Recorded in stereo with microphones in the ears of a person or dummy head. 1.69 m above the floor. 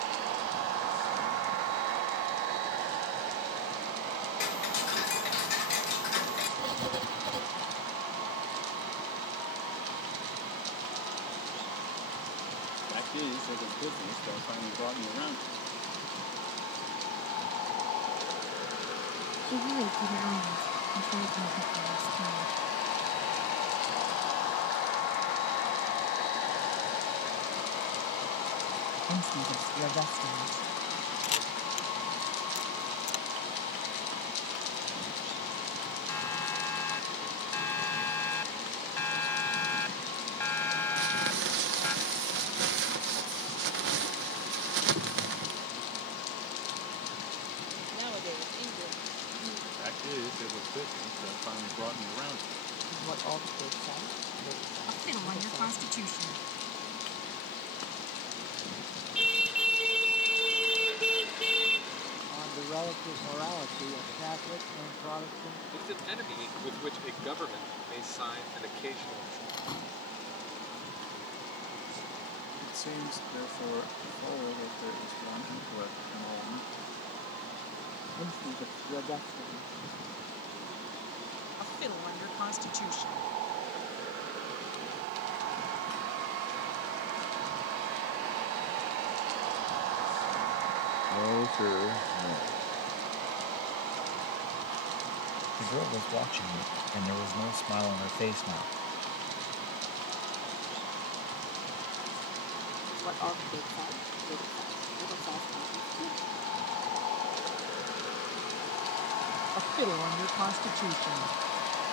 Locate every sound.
4.4 s ticking: 55° left (ahead or behind)
6.6 s writing: 20° right (ahead or behind)
12.9 s a man speaking: 30° left (ahead or behind)
19.4 s a woman speaking: 10° left (ahead or behind)
29.1 s a woman speaking: 50° left (ahead or behind)
31.2 s a camera shutter: 35° left (ahead or behind)
36.1 s a siren: 15° left (ahead or behind); by 42.0 s 10° left (ahead or behind)
41.0 s crumpling: 60° right (ahead or behind)
47.9 s a woman speaking: 30° right (ahead or behind)
49.8 s a man speaking: 10° right (ahead or behind)
52.9 s a woman speaking: 35° left (ahead or behind)
54.9 s a woman speaking: 45° left (ahead or behind)
59.1 s a car horn: 5° right (ahead or behind)
62.3 s a man speaking: 5° left (ahead or behind)
65.7 s a man speaking: 5° right (ahead or behind)
69.5 s a door slam: 20° left (ahead or behind)
72.6 s a man speaking: 60° left (ahead or behind)
78.2 s a woman speaking: 15° left (ahead or behind)
81.6 s a woman speaking: 80° left
91.1 s a man speaking: 55° left (ahead or behind)
95.6 s a man speaking: 40° left (ahead or behind)
102.9 s a woman speaking: 25° left (ahead or behind)
109.5 s a woman speaking: 20° right (ahead or behind)